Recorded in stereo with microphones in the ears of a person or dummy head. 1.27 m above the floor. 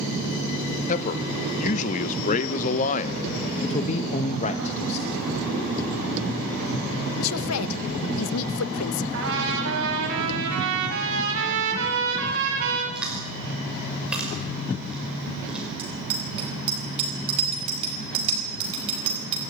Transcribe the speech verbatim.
Pepper, usually as brave as a lion. It will be only right to do so. To Fred, these meet footprints.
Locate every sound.
0.9 s a man speaking: 45° left (ahead or behind), 0.9 m
3.6 s a man speaking: 35° left (ahead or behind), 1.1 m
7.2 s a woman speaking: 85° left, 1.0 m
9.1 s a trumpet: 75° right (ahead or behind), 6 m
12.9 s chewing: 5° right (ahead or behind), 5.5 m
15.8 s a bicycle bell: 35° right (ahead or behind), 5.5 m